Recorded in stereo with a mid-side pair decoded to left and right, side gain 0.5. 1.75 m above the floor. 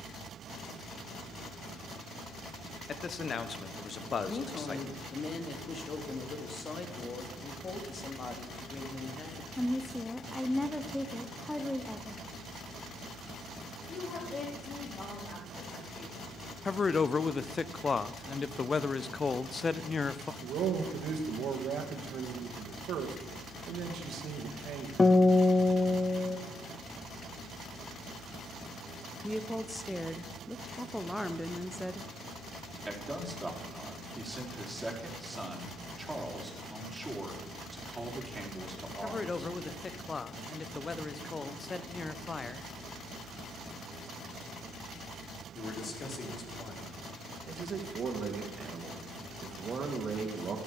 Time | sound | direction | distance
2.9 | a man speaking | 45° left | 1.4 m
4.2 | a woman speaking | 40° left | 2.5 m
9.6 | a woman speaking | 10° left | 0.9 m
13.9 | a woman speaking | 40° left | 4.5 m
16.6 | a man speaking | 30° left | 0.7 m
20.4 | a man speaking | 65° right | 2.5 m
25.0 | a guitar | 25° left | 1.8 m
29.2 | a woman speaking | straight ahead | 0.9 m
32.9 | a man speaking | 10° right | 4.5 m
39.0 | a man speaking | 25° left | 1.1 m
45.5 | a man speaking | 40° left | 4 m
47.5 | a man speaking | 40° right | 2.5 m